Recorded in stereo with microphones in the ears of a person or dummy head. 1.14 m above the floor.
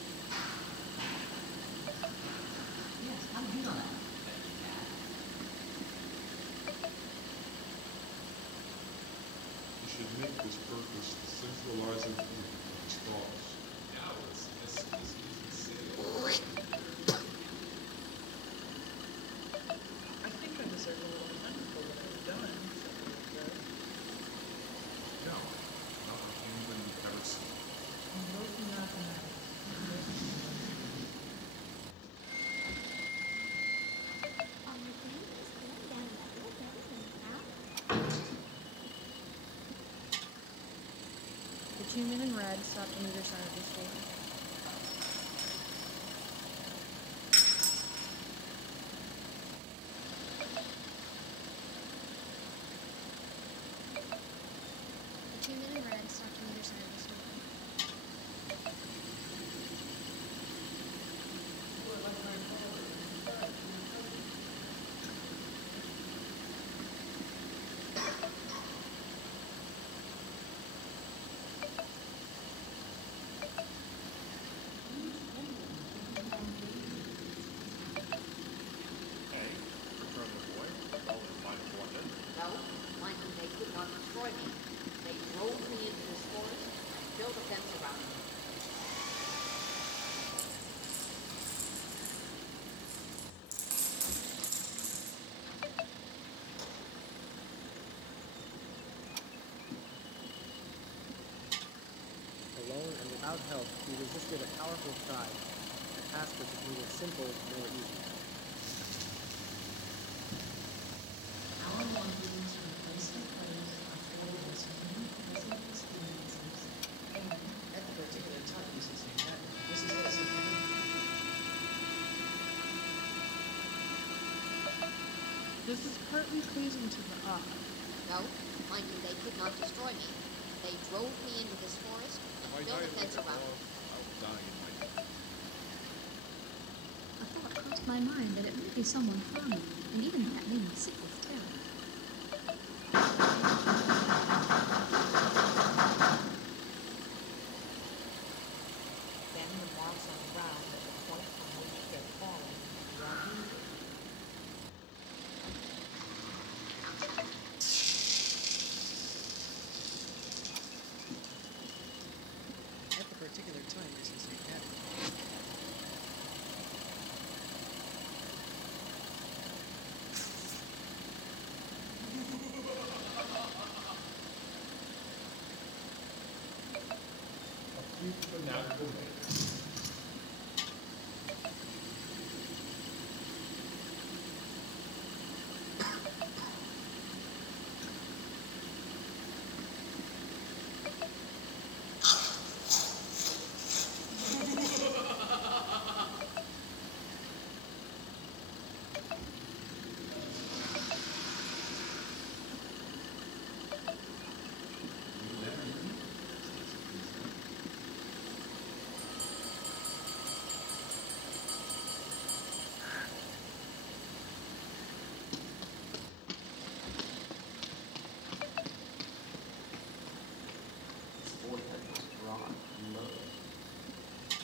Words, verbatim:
how did you know that? You should make this purpose the centralizing point of his thoughts. Now it's as easy as say. I think I deserve a little money for what I've done. No, not a human you've never seen. I'm looking up at The two men in red stopped on either side of the store. The two men in red stopped on either side of the store. They could not destroy me. They drove me into this forest and built a fence around me. Alone and without help, he resisted a powerful tribe, a task which is neither simple nor easy. Our wanderings from place to place are filled with many pleasant experiences. And at the particular time, Missus Newton, this is also This is partly pleasing to the eye. No, mind you, they could not destroy me. They drove me into this forest and built a fence around me. I'll die in my death. A thought crossed my mind that it might be someone farming, and even that made me sick with terror. Then the marks on the ground at the point from which he had fallen were unusual. At the particular time, Missus Newton. Fanatical man. Forehead was broad and low.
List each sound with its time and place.
0.3 s running footsteps: 25° right (ahead or behind), 3.5 m; by 2.9 s 55° right (ahead or behind), 3 m
3.0 s a man speaking: 45° right (ahead or behind), 6.5 m
9.8 s a man speaking: 45° right (ahead or behind), 2.5 m
13.7 s a man speaking: 65° right (ahead or behind), 5.5 m
16.0 s throat clearing: 25° left (ahead or behind), 0.8 m
20.2 s a woman speaking: 45° left (ahead or behind), 2.5 m
25.2 s a man speaking: 80° right, 1.9 m
28.1 s a woman speaking: 10° right (ahead or behind), 4.5 m
29.6 s a zipper: 50° right (ahead or behind), 7 m
32.2 s a flute: 70° right (ahead or behind), 9 m
34.7 s a woman speaking: 25° right (ahead or behind), 2.5 m
37.9 s a door slam: 15° right (ahead or behind), 3 m
41.8 s a woman speaking: 10° right (ahead or behind), 0.7 m
44.6 s a doorbell: 55° right (ahead or behind), 5 m
55.3 s a woman speaking: 40° right (ahead or behind), 0.7 m
61.8 s a man speaking: 50° left (ahead or behind), 2.5 m
68.0 s a cough: 40° right (ahead or behind), 7.5 m
74.7 s a woman speaking: 25° right (ahead or behind), 4 m
79.3 s a man speaking: 25° right (ahead or behind), 2.5 m
82.3 s a woman speaking: 10° left (ahead or behind), 3.5 m
88.6 s a hair dryer: 65° right (ahead or behind), 6 m
90.4 s a dropped coin: 80° right, 6 m
96.6 s a gunshot: 80° right, 5.5 m
102.6 s a man speaking: 15° right (ahead or behind), 0.6 m
108.6 s a thud: 50° right (ahead or behind), 6 m
111.6 s a woman speaking: 85° right, 5 m
117.7 s a man speaking: 45° right (ahead or behind), 4.5 m
119.5 s a violin: 65° left (ahead or behind), 1.5 m
125.7 s a woman speaking: 35° left (ahead or behind), 0.8 m
128.1 s a woman speaking: 20° right (ahead or behind), 1.2 m
132.4 s a man speaking: 50° left (ahead or behind), 0.7 m
137.2 s a woman speaking: 70° right (ahead or behind), 1.2 m
142.9 s knocking: 70° left (ahead or behind), 0.6 m
149.3 s a woman speaking: 30° left (ahead or behind), 1.4 m
152.9 s breathing: 40° right (ahead or behind), 8.5 m
155.9 s boiling: 50° right (ahead or behind), 3.5 m
157.6 s frying: 60° right (ahead or behind), 5.5 m
163.0 s a man speaking: 50° right (ahead or behind), 0.7 m
164.8 s a whoosh: 5° right (ahead or behind), 1.1 m
170.1 s tearing paper: 15° right (ahead or behind), 0.6 m
171.9 s laughter: 45° right (ahead or behind), 6.5 m
177.8 s a man speaking: 30° right (ahead or behind), 4.5 m
179.2 s a drill: 45° right (ahead or behind), 7.5 m
185.8 s a cough: 60° right (ahead or behind), 1.2 m
192.0 s chewing: 40° left (ahead or behind), 4 m
194.1 s laughter: 45° right (ahead or behind), 4 m
200.0 s a toilet flushing: 75° right (ahead or behind), 7.5 m
205.1 s a man speaking: 60° right (ahead or behind), 9 m
209.0 s a bell: 5° right (ahead or behind), 1.6 m
212.8 s breathing: centre (ahead or behind), 0.6 m
215.3 s running footsteps: 20° left (ahead or behind), 3 m; by 222.1 s 20° right (ahead or behind), 6 m
221.2 s a man speaking: 25° right (ahead or behind), 3 m